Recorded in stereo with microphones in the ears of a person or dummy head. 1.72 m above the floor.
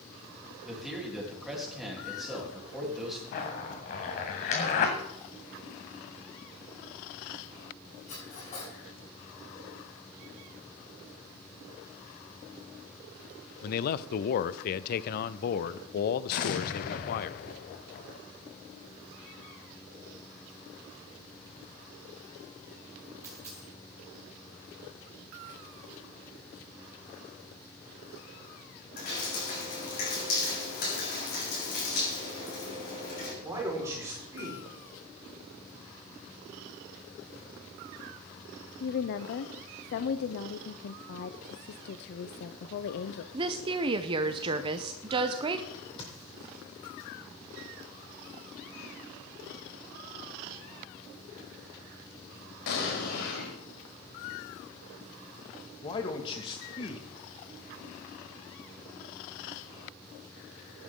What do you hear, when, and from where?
0.6 s a man speaking: centre (ahead or behind), 3.5 m
3.3 s a zipper: 35° left (ahead or behind), 1.9 m
8.1 s cutlery clinking: 35° left (ahead or behind), 8.5 m
13.6 s a man speaking: 55° left (ahead or behind), 0.5 m
16.3 s an explosion: 40° left (ahead or behind), 0.7 m
23.2 s a dropped coin: 10° right (ahead or behind), 1.4 m
29.0 s dripping: 45° left (ahead or behind), 7.5 m
33.4 s a man speaking: 20° right (ahead or behind), 5 m
38.8 s a woman speaking: 55° left (ahead or behind), 0.6 m
43.3 s a woman speaking: 25° right (ahead or behind), 0.8 m
45.7 s a crack: 30° left (ahead or behind), 3 m
52.7 s an explosion: 55° left (ahead or behind), 2.5 m
55.8 s a man speaking: 30° left (ahead or behind), 2.0 m